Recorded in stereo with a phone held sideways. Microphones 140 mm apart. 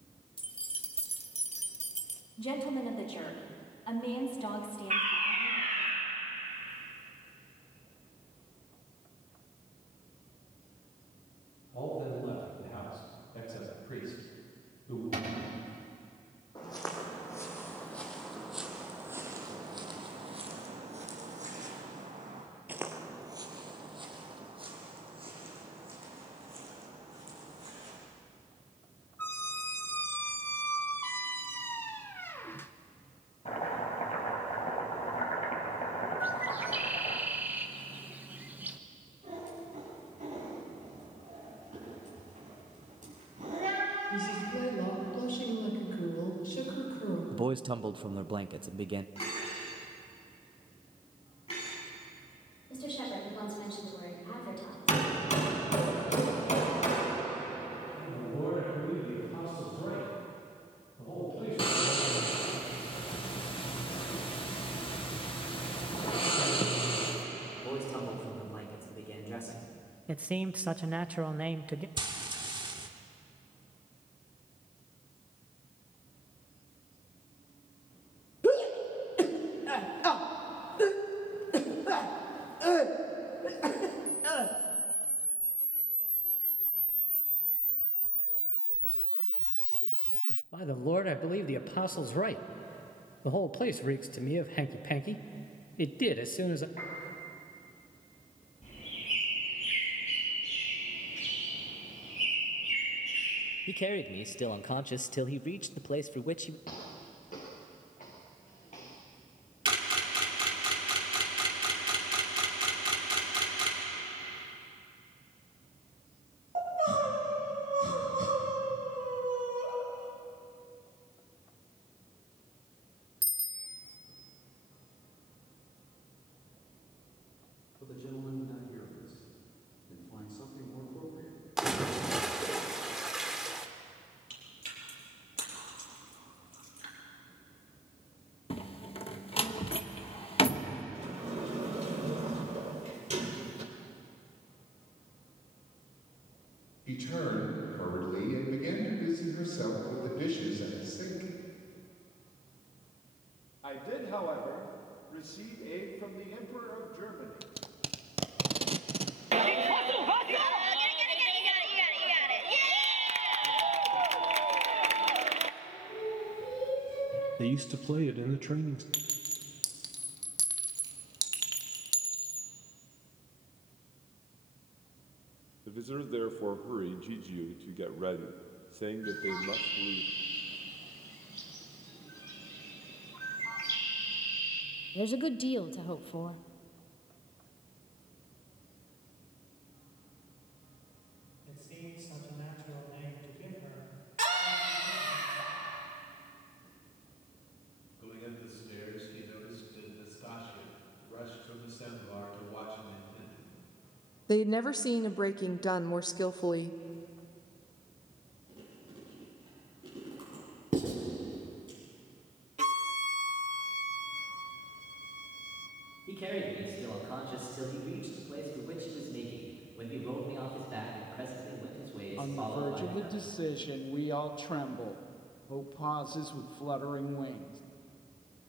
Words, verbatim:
Gentlemen of the jury, a man's dog stands All then left the house, except the priest, who The boys tumbled from their blankets and began. Mister Shepard once mentioned the word advertise. Oh, Lord, I believe the apostle's right. The whole place was The boys tumbled from their blankets and began dressing. It seemed such a natural name to get. By the Lord, I believe the apostle's right. The whole place reeks to me of hanky-panky. It did as soon as I... He carried me, still unconscious, till he reached the place for which he... For the gentleman who not hear of this, then find something more appropriate. He turned hurriedly and began to busy herself with the dishes at the sink. I did, however, receive aid from the Emperor of Germany. They used to play it in the training. The visitors therefore hurried Jijiu to get ready, saying that they must leave. There's a good deal to hope for. It seems such a natural name to give her. Going up the stairs, he noticed that Nastasia rushed from the samovar to watch him intently. They had never seen a breaking done more skillfully. He carried me, still unconscious, till he reached the place for which he was making, when he rolled me off his back and presently went his ways. On the verge of a decision, we all tremble. Hope pauses with fluttering wings.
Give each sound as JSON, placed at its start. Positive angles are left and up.
{"t": 0.4, "sound": "keys jangling", "side_deg": 35, "distance_m": 1.4}
{"t": 2.4, "sound": "a woman speaking", "side_deg": 40, "distance_m": 3.5}
{"t": 4.9, "sound": "a fire alarm", "side_deg": -70, "distance_m": 7.0}
{"t": 11.7, "sound": "a man speaking", "side_deg": 80, "distance_m": 8.5}
{"t": 15.1, "sound": "a cupboard door", "side_deg": -75, "distance_m": 4.0}
{"t": 16.6, "sound": "footsteps", "side_deg": 30, "distance_m": 4.0}
{"t": 22.7, "sound": "footsteps", "side_deg": -15, "distance_m": 1.6}
{"t": 29.2, "sound": "a squeak", "side_deg": 15, "distance_m": 0.7}
{"t": 33.5, "sound": "chopping", "side_deg": 55, "distance_m": 3.0}
{"t": 36.2, "sound": "a bird", "side_deg": -15, "distance_m": 1.0}
{"t": 39.2, "sound": "a cat meowing", "side_deg": -65, "distance_m": 7.5}
{"t": 44.1, "sound": "a woman speaking", "side_deg": 80, "distance_m": 5.5}
{"t": 47.3, "sound": "a man speaking", "side_deg": -40, "distance_m": 0.6}
{"t": 49.1, "sound": "cutlery clinking", "side_deg": 45, "distance_m": 9.0}
{"t": 52.7, "sound": "a woman speaking", "side_deg": 35, "distance_m": 8.0}
{"t": 54.9, "sound": "hammering", "side_deg": 55, "distance_m": 6.5}
{"t": 58.0, "sound": "a man speaking", "side_deg": 40, "distance_m": 8.5}
{"t": 61.6, "sound": "snoring", "side_deg": 40, "distance_m": 1.7}
{"t": 67.6, "sound": "a man speaking", "side_deg": 15, "distance_m": 4.5}
{"t": 70.1, "sound": "a man speaking", "side_deg": -10, "distance_m": 0.9}
{"t": 72.0, "sound": "frying", "side_deg": -35, "distance_m": 1.4}
{"t": 78.4, "sound": "a shout", "side_deg": 15, "distance_m": 1.9}
{"t": 84.1, "sound": "a camera shutter", "side_deg": 20, "distance_m": 0.8}
{"t": 90.5, "sound": "a man speaking", "side_deg": 80, "distance_m": 0.8}
{"t": 96.8, "sound": "a piano", "side_deg": 65, "distance_m": 4.5}
{"t": 98.6, "sound": "a bird", "side_deg": 55, "distance_m": 7.5}
{"t": 103.7, "sound": "a man speaking", "side_deg": 65, "distance_m": 0.5}
{"t": 106.7, "sound": "footsteps", "side_deg": 75, "distance_m": 6.5}
{"t": 109.7, "sound": "a camera shutter", "side_deg": -35, "distance_m": 3.0}
{"t": 116.5, "sound": "crying", "side_deg": -80, "distance_m": 5.0}
{"t": 123.2, "sound": "a bicycle bell", "side_deg": -35, "distance_m": 2.5}
{"t": 127.8, "sound": "a man speaking", "side_deg": 35, "distance_m": 6.5}
{"t": 131.6, "sound": "a splash", "side_deg": -5, "distance_m": 1.6}
{"t": 134.3, "sound": "chewing", "side_deg": -65, "distance_m": 4.5}
{"t": 138.5, "sound": "a door slam", "side_deg": 40, "distance_m": 1.0}
{"t": 140.9, "sound": "a sliding door", "side_deg": -55, "distance_m": 2.5}
{"t": 146.9, "sound": "a man speaking", "side_deg": 85, "distance_m": 8.0}
{"t": 153.6, "sound": "a man speaking", "side_deg": 45, "distance_m": 3.5}
{"t": 157.4, "sound": "tape being pulled", "side_deg": -45, "distance_m": 0.6}
{"t": 159.3, "sound": "a shout", "side_deg": -50, "distance_m": 0.6}
{"t": 165.6, "sound": "singing", "side_deg": 80, "distance_m": 9.5}
{"t": 167.4, "sound": "a man speaking", "side_deg": -60, "distance_m": 0.7}
{"t": 168.9, "sound": "a clink", "side_deg": -30, "distance_m": 0.9}
{"t": 175.7, "sound": "a man speaking", "side_deg": -45, "distance_m": 1.0}
{"t": 179.0, "sound": "a bird", "side_deg": 25, "distance_m": 3.5}
{"t": 184.9, "sound": "a woman speaking", "side_deg": 40, "distance_m": 0.5}
{"t": 191.4, "sound": "a man speaking", "side_deg": 65, "distance_m": 8.5}
{"t": 194.2, "sound": "a scream", "side_deg": -65, "distance_m": 5.5}
{"t": 198.0, "sound": "a man speaking", "side_deg": 50, "distance_m": 8.5}
{"t": 204.3, "sound": "a woman speaking", "side_deg": 30, "distance_m": 0.6}
{"t": 208.5, "sound": "chewing", "side_deg": -35, "distance_m": 9.5}
{"t": 210.7, "sound": "writing", "side_deg": -70, "distance_m": 5.0}
{"t": 212.6, "sound": "a violin", "side_deg": -60, "distance_m": 1.6}
{"t": 216.1, "sound": "a man speaking", "side_deg": -15, "distance_m": 5.0}
{"t": 222.2, "sound": "a woman speaking", "side_deg": 35, "distance_m": 1.2}